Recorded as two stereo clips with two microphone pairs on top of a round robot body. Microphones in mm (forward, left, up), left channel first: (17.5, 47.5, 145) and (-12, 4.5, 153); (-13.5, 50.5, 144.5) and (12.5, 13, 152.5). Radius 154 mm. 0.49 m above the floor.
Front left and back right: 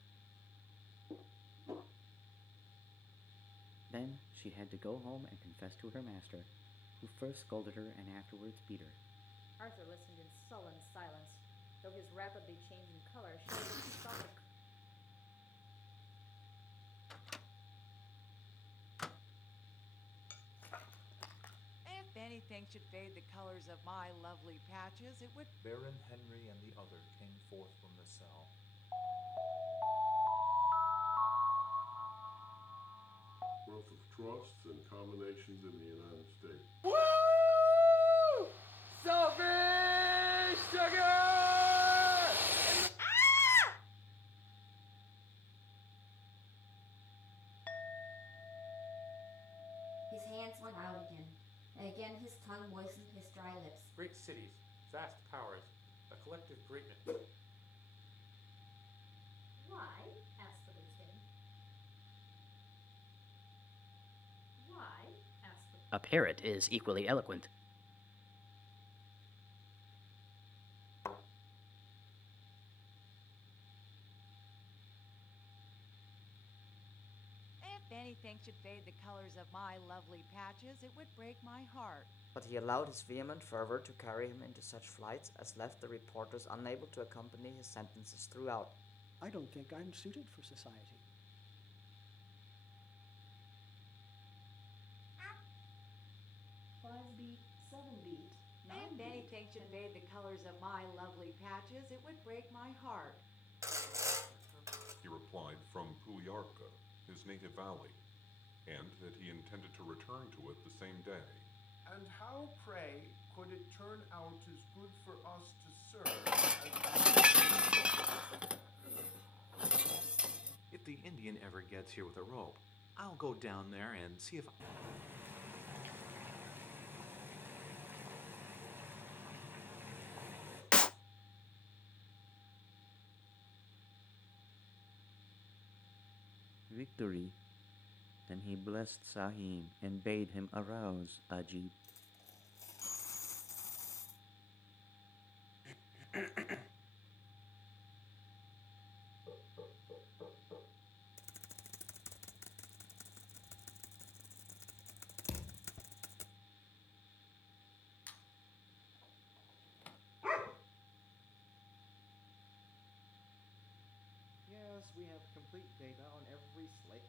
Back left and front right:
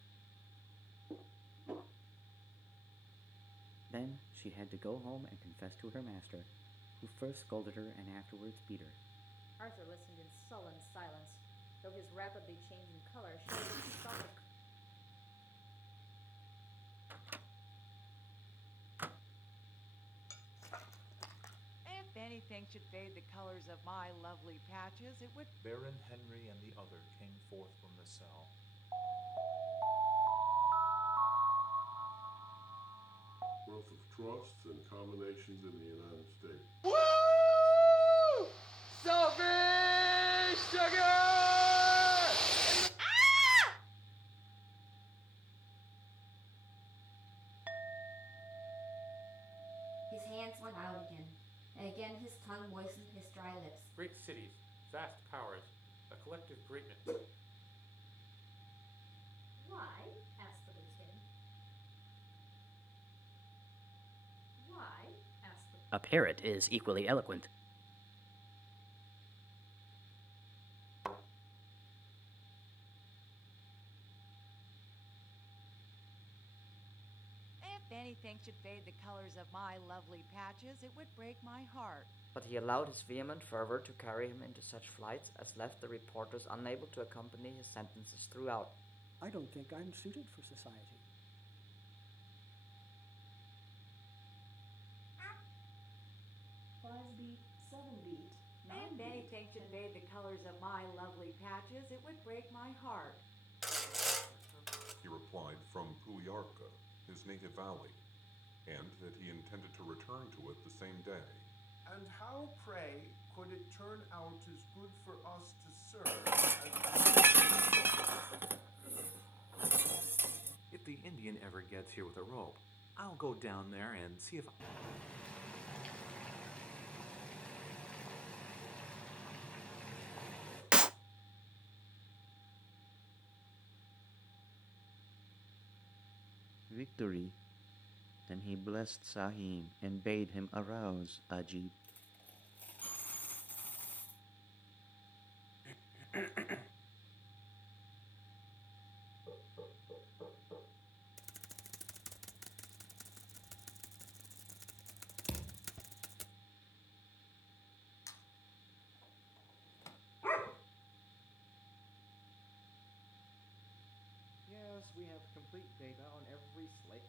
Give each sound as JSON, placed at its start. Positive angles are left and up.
{"t": 1.1, "sound": "dishes clattering", "azimuth_deg": -120, "distance_m": 8.0}
{"t": 3.9, "sound": "a man speaking", "azimuth_deg": -80, "distance_m": 1.1}
{"t": 9.6, "sound": "a woman speaking", "azimuth_deg": 100, "distance_m": 2.0}
{"t": 13.5, "sound": "tearing paper", "azimuth_deg": -95, "distance_m": 1.8}
{"t": 17.1, "sound": "a microwave", "azimuth_deg": -20, "distance_m": 0.8}
{"t": 20.3, "sound": "footsteps", "azimuth_deg": 110, "distance_m": 1.6}
{"t": 21.9, "sound": "a woman speaking", "azimuth_deg": 125, "distance_m": 1.4}
{"t": 25.6, "sound": "a man speaking", "azimuth_deg": 30, "distance_m": 2.0}
{"t": 28.9, "sound": "an alarm", "azimuth_deg": -60, "distance_m": 3.0}
{"t": 33.7, "sound": "a man speaking", "azimuth_deg": -85, "distance_m": 6.5}
{"t": 36.8, "sound": "a shout", "azimuth_deg": -175, "distance_m": 2.0}
{"t": 43.0, "sound": "a scream", "azimuth_deg": 30, "distance_m": 1.8}
{"t": 47.7, "sound": "a clink", "azimuth_deg": -5, "distance_m": 1.7}
{"t": 50.1, "sound": "a woman speaking", "azimuth_deg": -130, "distance_m": 7.0}
{"t": 54.0, "sound": "a man speaking", "azimuth_deg": -105, "distance_m": 3.0}
{"t": 57.1, "sound": "a whoosh", "azimuth_deg": 105, "distance_m": 4.5}
{"t": 59.6, "sound": "a woman speaking", "azimuth_deg": -80, "distance_m": 8.0}
{"t": 64.6, "sound": "a woman speaking", "azimuth_deg": 110, "distance_m": 10.0}
{"t": 65.9, "sound": "a man speaking", "azimuth_deg": -75, "distance_m": 0.7}
{"t": 71.0, "sound": "a thud", "azimuth_deg": 25, "distance_m": 2.5}
{"t": 77.6, "sound": "a woman speaking", "azimuth_deg": 20, "distance_m": 1.2}
{"t": 82.3, "sound": "a man speaking", "azimuth_deg": 75, "distance_m": 1.7}
{"t": 89.2, "sound": "a man speaking", "azimuth_deg": -45, "distance_m": 1.7}
{"t": 95.2, "sound": "a child speaking", "azimuth_deg": 150, "distance_m": 3.0}
{"t": 96.8, "sound": "a woman speaking", "azimuth_deg": -55, "distance_m": 3.5}
{"t": 98.7, "sound": "a woman speaking", "azimuth_deg": 155, "distance_m": 3.0}
{"t": 103.6, "sound": "sawing", "azimuth_deg": -150, "distance_m": 2.5}
{"t": 105.0, "sound": "a man speaking", "azimuth_deg": -70, "distance_m": 3.0}
{"t": 111.8, "sound": "a man speaking", "azimuth_deg": 105, "distance_m": 4.0}
{"t": 116.0, "sound": "dishes clattering", "azimuth_deg": -55, "distance_m": 0.7}
{"t": 120.7, "sound": "a man speaking", "azimuth_deg": 125, "distance_m": 2.0}
{"t": 124.6, "sound": "boiling", "azimuth_deg": -175, "distance_m": 4.0}
{"t": 130.7, "sound": "a clap", "azimuth_deg": 20, "distance_m": 0.6}
{"t": 136.7, "sound": "a man speaking", "azimuth_deg": -125, "distance_m": 0.7}
{"t": 141.8, "sound": "a dropped coin", "azimuth_deg": 65, "distance_m": 1.8}
{"t": 145.7, "sound": "throat clearing", "azimuth_deg": 150, "distance_m": 1.7}
{"t": 149.3, "sound": "knocking", "azimuth_deg": 95, "distance_m": 9.0}
{"t": 151.2, "sound": "typing on a keyboard", "azimuth_deg": 40, "distance_m": 1.0}
{"t": 155.3, "sound": "a thud", "azimuth_deg": 60, "distance_m": 4.0}
{"t": 158.1, "sound": "a squeak", "azimuth_deg": 120, "distance_m": 0.6}
{"t": 160.2, "sound": "a dog barking", "azimuth_deg": 160, "distance_m": 2.5}
{"t": 164.5, "sound": "a man speaking", "azimuth_deg": 165, "distance_m": 1.7}